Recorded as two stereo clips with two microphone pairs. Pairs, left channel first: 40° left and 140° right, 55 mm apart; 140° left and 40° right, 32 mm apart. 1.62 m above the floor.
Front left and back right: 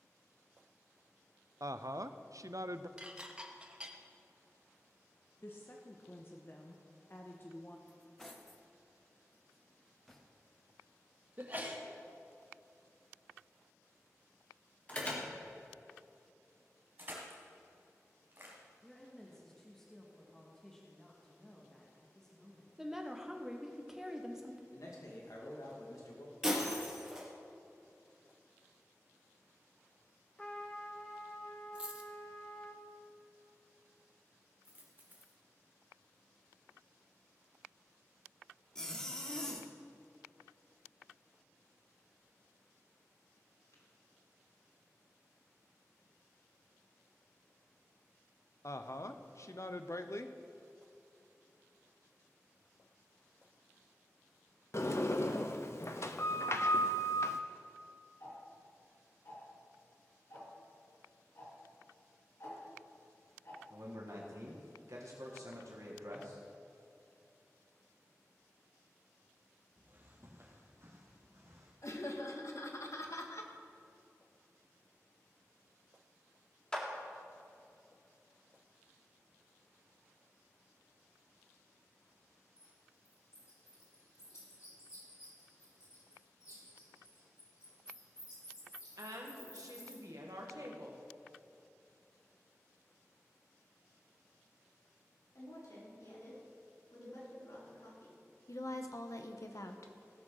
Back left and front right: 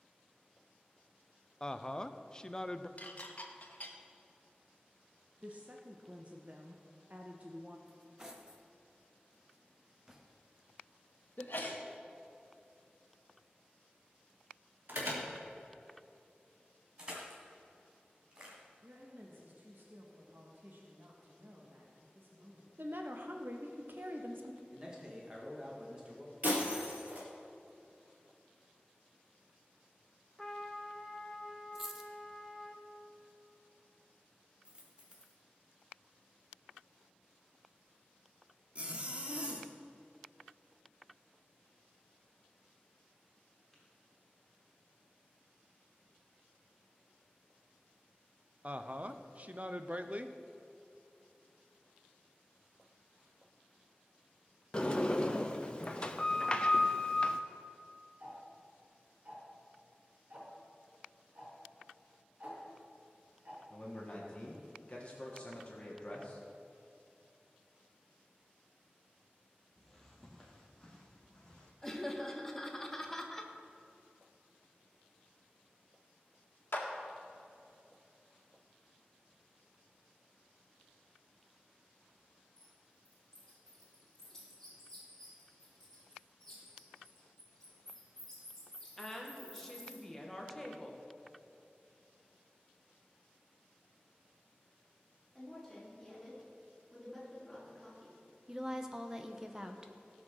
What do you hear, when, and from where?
1.6 s a woman speaking: 150° right, 0.6 m
3.0 s dishes clattering: 155° left, 1.1 m
5.4 s a woman speaking: straight ahead, 1.0 m
7.9 s cutlery clinking: 35° right, 0.9 m
11.4 s a sneeze: 165° left, 1.9 m
14.9 s an alarm: 25° right, 2.5 m
17.0 s crushing: 95° right, 2.5 m
18.8 s a woman speaking: 40° right, 1.6 m
22.8 s a woman speaking: 60° right, 1.2 m
24.7 s a man speaking: 30° left, 2.5 m
26.4 s breaking glass: 60° right, 3 m
30.4 s a trumpet: 60° left, 1.3 m
31.8 s a dropped coin: 100° right, 1.0 m
34.6 s a dropped coin: 90° right, 2.0 m
38.8 s a zipper: 35° right, 1.4 m
43.7 s tapping: 50° left, 3 m
48.6 s a woman speaking: 10° left, 0.7 m
54.7 s a sliding door: 75° left, 0.6 m
58.2 s ticking: 10° left, 3 m
63.7 s a man speaking: 165° right, 1.6 m
69.8 s footsteps: 130° right, 1.9 m; by 71.7 s 150° right, 3.5 m
71.8 s laughter: 60° left, 1.4 m
76.7 s a clap: 115° left, 1.9 m
82.6 s a bird: 60° left, 4 m
89.0 s a woman speaking: 135° right, 1.7 m
95.3 s a woman speaking: 50° left, 5 m
98.5 s a woman speaking: 30° left, 1.0 m